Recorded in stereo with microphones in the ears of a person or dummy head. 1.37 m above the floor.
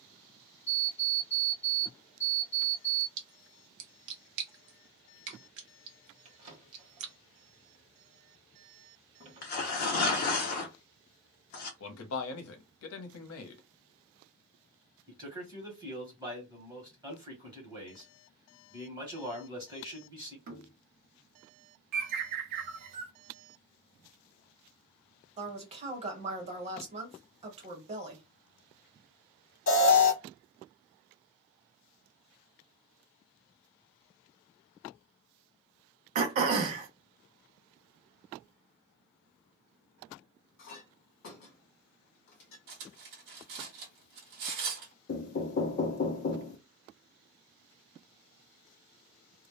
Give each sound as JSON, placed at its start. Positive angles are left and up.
{"t": 0.7, "sound": "an alarm clock", "side_deg": 30, "distance_m": 1.1}
{"t": 3.2, "sound": "a splash", "side_deg": -60, "distance_m": 0.7}
{"t": 6.2, "sound": "a drawer", "side_deg": -35, "distance_m": 1.0}
{"t": 9.4, "sound": "tearing paper", "side_deg": 40, "distance_m": 0.6}
{"t": 11.8, "sound": "a man speaking", "side_deg": 80, "distance_m": 0.8}
{"t": 15.1, "sound": "a man speaking", "side_deg": -25, "distance_m": 0.9}
{"t": 20.5, "sound": "knocking", "side_deg": -45, "distance_m": 1.0}
{"t": 21.9, "sound": "a bird", "side_deg": -45, "distance_m": 0.5}
{"t": 25.4, "sound": "a woman speaking", "side_deg": -35, "distance_m": 1.0}
{"t": 29.7, "sound": "an alarm", "side_deg": 40, "distance_m": 1.2}
{"t": 36.1, "sound": "throat clearing", "side_deg": -40, "distance_m": 0.5}
{"t": 40.6, "sound": "a clink", "side_deg": 55, "distance_m": 1.1}
{"t": 42.7, "sound": "cutlery clinking", "side_deg": -55, "distance_m": 0.9}
{"t": 45.1, "sound": "knocking", "side_deg": 35, "distance_m": 0.5}